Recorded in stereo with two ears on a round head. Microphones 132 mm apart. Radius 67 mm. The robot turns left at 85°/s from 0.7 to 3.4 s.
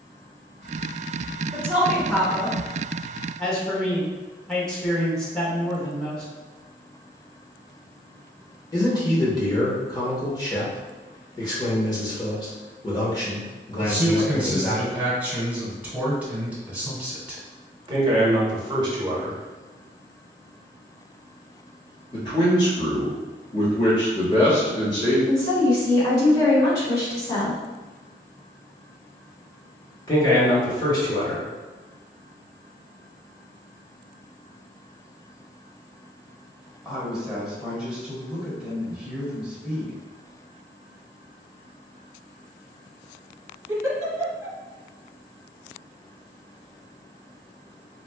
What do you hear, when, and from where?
1.5 s a woman speaking: 20° right (ahead or behind), 0.8 m; by 2.6 s 15° left (ahead or behind), 0.8 m
3.4 s a man speaking: 5° left (ahead or behind), 0.9 m
8.7 s a man speaking: 30° left (ahead or behind), 0.9 m
13.8 s a man speaking: 10° right (ahead or behind), 1.2 m
17.9 s a man speaking: 35° right (ahead or behind), 0.9 m
22.1 s a man speaking: 35° left (ahead or behind), 1.2 m
25.3 s a woman speaking: 25° left (ahead or behind), 1.2 m
30.1 s a man speaking: 30° left (ahead or behind), 1.5 m
36.9 s a woman speaking: 5° right (ahead or behind), 1.2 m
43.7 s a giggle: 20° right (ahead or behind), 1.0 m